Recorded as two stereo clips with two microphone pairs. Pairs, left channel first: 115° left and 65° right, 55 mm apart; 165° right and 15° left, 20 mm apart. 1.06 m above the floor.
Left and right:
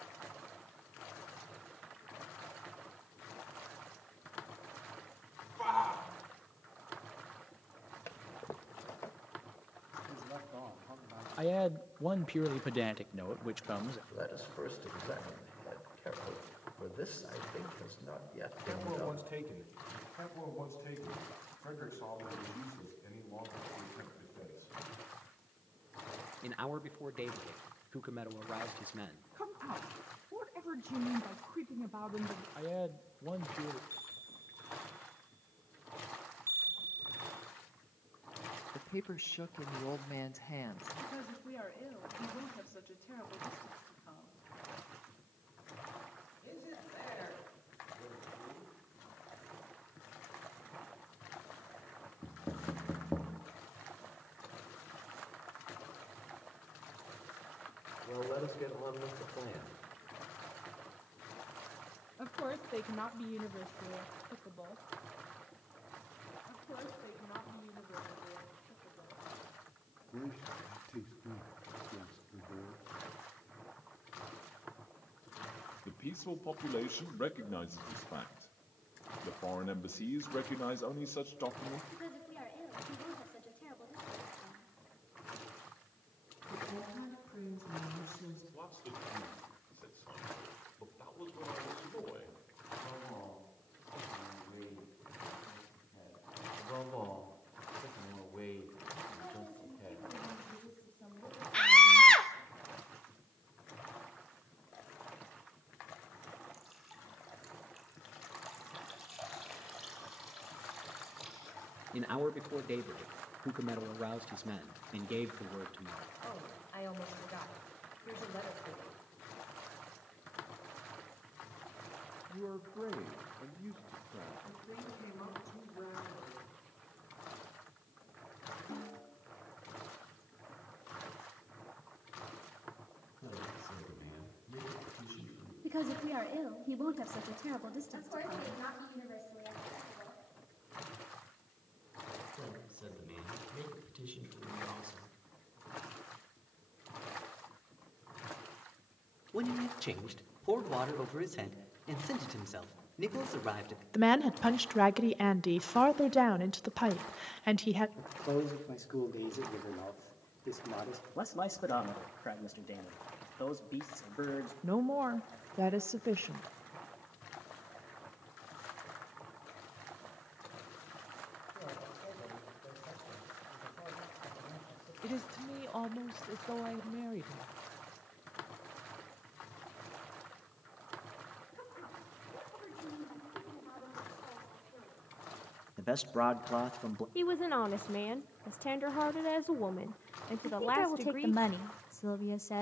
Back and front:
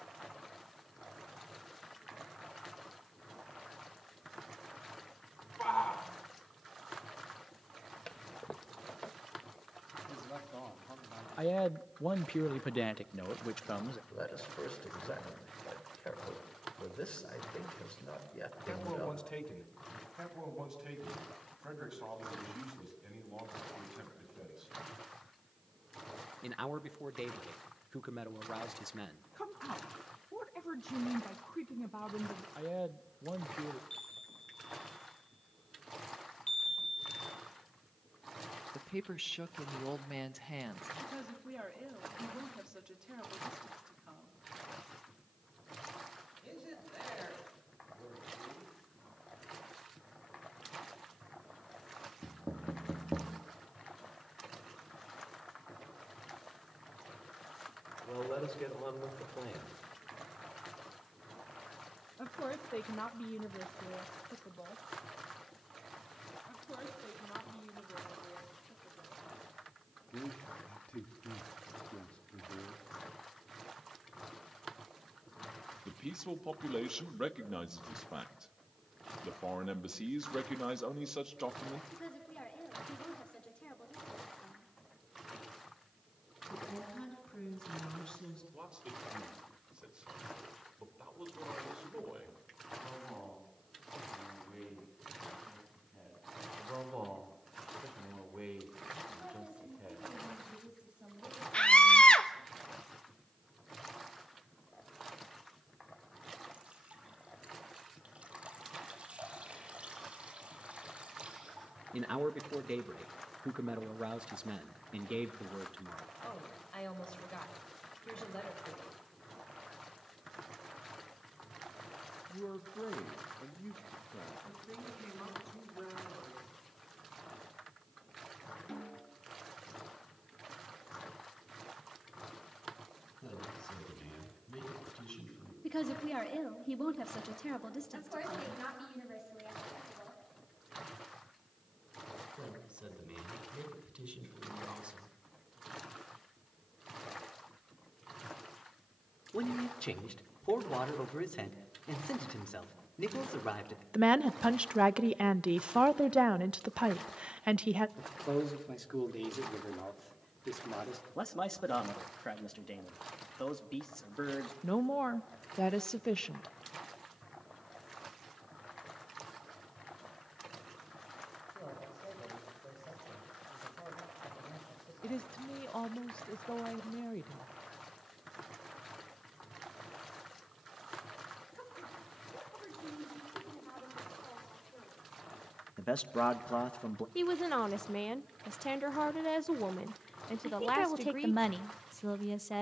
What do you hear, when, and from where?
5.6 s a shout: 160° right, 3 m
8.1 s a toilet flushing: 150° left, 1.1 m
10.1 s a man speaking: 80° right, 2 m
11.4 s a man speaking: 140° right, 0.6 m
14.1 s a man speaking: straight behind, 4.5 m
18.7 s a man speaking: 120° right, 3.5 m
20.2 s a man speaking: 85° left, 7 m
26.4 s a man speaking: 35° right, 0.9 m
29.4 s a woman speaking: 100° right, 1.0 m
32.5 s a man speaking: 10° left, 0.9 m
33.9 s a chime: 140° left, 7 m
38.7 s a woman speaking: 100° left, 0.8 m
41.0 s a woman speaking: 70° left, 2.5 m
46.4 s a man speaking: 75° left, 7.5 m
52.2 s knocking: 35° left, 1.4 m
58.0 s a man speaking: 155° left, 3.5 m
62.2 s a woman speaking: 160° right, 1.1 m
66.5 s a woman speaking: 135° left, 2.5 m
70.1 s a man speaking: 170° right, 1.8 m
75.8 s a man speaking: 75° left, 1.6 m
81.9 s a woman speaking: straight behind, 4 m
86.5 s a woman speaking: 155° left, 9 m
88.5 s a man speaking: 55° left, 4.5 m
92.7 s a man speaking: 105° left, 9 m
96.6 s a man speaking: 50° left, 4.5 m
99.2 s a woman speaking: 55° left, 6.5 m
101.5 s a scream: 170° right, 1.3 m
106.5 s dripping: 30° left, 9.5 m
111.9 s a man speaking: 5° right, 1.2 m
116.2 s a woman speaking: 160° left, 4.5 m
122.3 s a man speaking: 125° right, 1.6 m
124.5 s a woman speaking: 110° left, 9 m
128.7 s a snare drum: 120° left, 8 m
133.2 s a man speaking: 150° left, 10 m
135.6 s a woman speaking: 95° right, 1.9 m
137.9 s a woman speaking: 90° left, 9.5 m
142.4 s a man speaking: 5° left, 5 m
149.3 s a man speaking: 150° right, 2.5 m
153.9 s a woman speaking: 20° left, 0.7 m
158.0 s a man speaking: 110° left, 2.5 m
161.2 s a man speaking: 135° left, 1.8 m
164.6 s a woman speaking: 100° right, 0.7 m
171.5 s a man speaking: 100° left, 5 m
175.0 s a woman speaking: 140° right, 0.7 m
181.5 s a woman speaking: 145° left, 4.5 m
185.8 s a man speaking: 165° right, 1.2 m
187.2 s a woman speaking: 145° left, 0.5 m
190.4 s a woman speaking: 110° left, 0.5 m